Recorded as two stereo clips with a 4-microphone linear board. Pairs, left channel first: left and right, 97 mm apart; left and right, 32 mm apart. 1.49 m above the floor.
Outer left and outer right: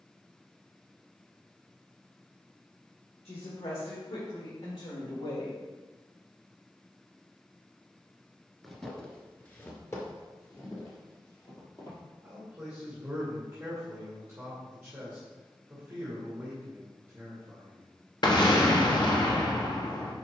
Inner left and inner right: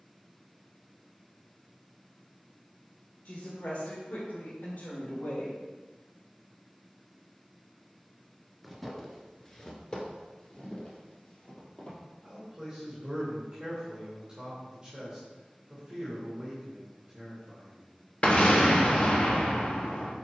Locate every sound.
3.2 s a woman speaking: 85° left, 1.9 m
8.6 s footsteps: 5° left (ahead or behind), 1.5 m; by 12.0 s 40° left (ahead or behind), 3 m
12.2 s a man speaking: 20° right (ahead or behind), 2.5 m
18.2 s an explosion: 45° left (ahead or behind), 1.2 m